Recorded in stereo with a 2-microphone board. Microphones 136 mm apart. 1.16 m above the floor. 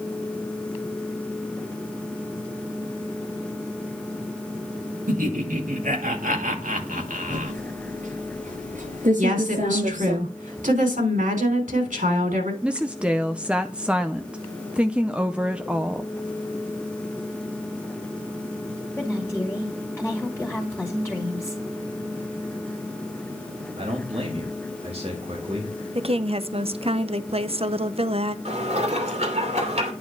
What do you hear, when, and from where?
5.1 s laughter: 80° right, 2 m
7.3 s typing on a keyboard: 70° right (ahead or behind), 4.5 m
9.2 s a woman speaking: 80° right, 3.5 m
12.6 s a woman speaking: 10° right (ahead or behind), 0.5 m
19.0 s a woman speaking: 10° left (ahead or behind), 2.5 m
23.8 s a man speaking: 50° right (ahead or behind), 1.8 m
25.9 s a woman speaking: 45° right (ahead or behind), 0.6 m
28.4 s dishes clattering: 55° right (ahead or behind), 2.5 m